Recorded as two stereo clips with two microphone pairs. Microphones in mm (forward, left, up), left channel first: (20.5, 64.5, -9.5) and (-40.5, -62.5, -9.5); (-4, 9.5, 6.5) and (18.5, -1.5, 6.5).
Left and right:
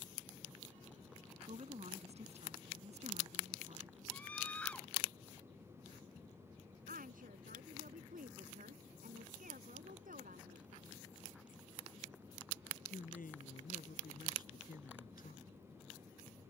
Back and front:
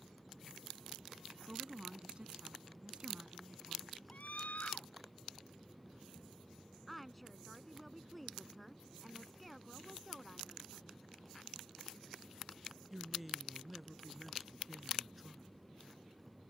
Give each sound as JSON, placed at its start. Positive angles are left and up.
{"t": 1.5, "sound": "a woman speaking", "azimuth_deg": -75}
{"t": 4.1, "sound": "a scream", "azimuth_deg": 145}
{"t": 6.9, "sound": "a woman speaking", "azimuth_deg": -125}
{"t": 12.9, "sound": "a man speaking", "azimuth_deg": 55}